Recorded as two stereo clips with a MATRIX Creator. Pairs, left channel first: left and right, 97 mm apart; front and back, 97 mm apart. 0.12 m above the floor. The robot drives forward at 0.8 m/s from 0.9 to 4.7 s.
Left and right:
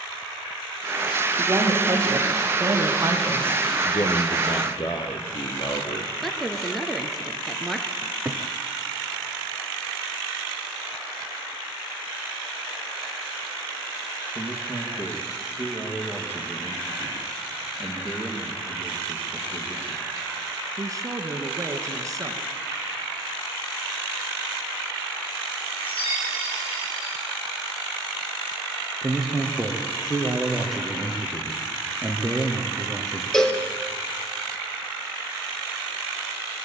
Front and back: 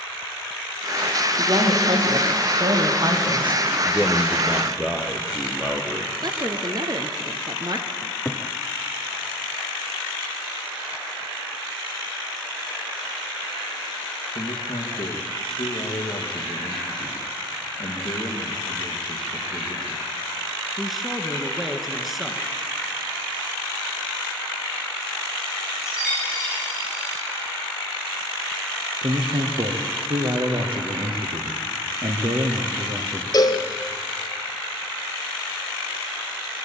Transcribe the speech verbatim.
Jen is Frederick, very apologetic. Jenny did not die too loudly. But there was another incident that marked him. From this point forward, two hour watches were instituted, and Vera went towards his sister Vicky. He showed her the way to his son. From this point forward, two hour watches were instituted, and Vera went towards his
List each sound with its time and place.
1.4 s a woman speaking: 145° right, 4.5 m; by 3.8 s 160° right, 6 m
3.9 s a man speaking: 90° left, 2 m; by 6.1 s 110° left, 2 m
6.2 s a woman speaking: straight behind, 1.5 m
8.0 s a cupboard door: 40° right, 0.9 m
14.3 s a man speaking: 25° left, 3.5 m
20.8 s a man speaking: 95° right, 1.5 m
25.8 s a chime: 95° left, 7 m
29.0 s a man speaking: straight behind, 3 m
33.3 s a cowbell: 10° left, 1.3 m